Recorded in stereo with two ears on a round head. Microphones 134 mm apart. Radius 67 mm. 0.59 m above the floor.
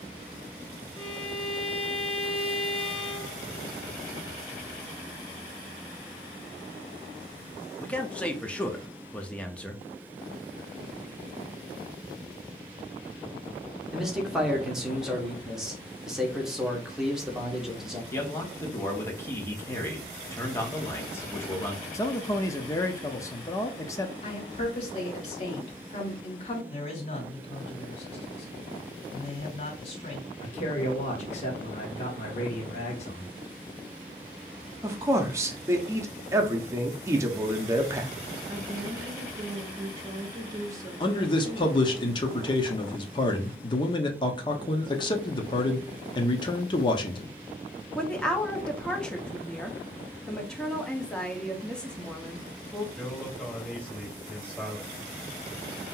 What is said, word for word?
We can't say for sure, was the answer. The mystic fire consumes our weakness. The sacred sword cleaves the bondage of desire. He unlocked the door with a key he carried, turned on the lights, which will run. Some of the ponies are very troublesome, but all except... I have purposely abstained from income. There is none to come to their assistance, and they have not the strength. I carry a watch except when I've got my radiant rags on. Of course, they eat everything eatable in their path. Under this published interpretation of his pardon, the women at Occoquan accepted the pardon and returned to Washington. When the hour of departure drew near, the maternal anxiety of Missus Moreland will... Joe looked on uneasily in silence.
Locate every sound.
1.0 s a violin: 20° left (ahead or behind), 1.3 m
7.8 s a man speaking: 10° left (ahead or behind), 0.6 m
13.9 s a man speaking: 5° right (ahead or behind), 1.1 m
18.1 s a man speaking: 15° left (ahead or behind), 1.2 m
21.9 s a man speaking: 20° left (ahead or behind), 0.6 m
24.2 s a woman speaking: 45° left (ahead or behind), 1.8 m
26.7 s a man speaking: 50° left (ahead or behind), 2.5 m
30.4 s a man speaking: 45° left (ahead or behind), 1.4 m
34.8 s a man speaking: 20° right (ahead or behind), 0.8 m
38.5 s a woman speaking: 20° right (ahead or behind), 1.0 m
41.0 s a man speaking: 30° left (ahead or behind), 0.7 m
48.0 s a woman speaking: 5° left (ahead or behind), 0.8 m
53.0 s a man speaking: 10° left (ahead or behind), 2.5 m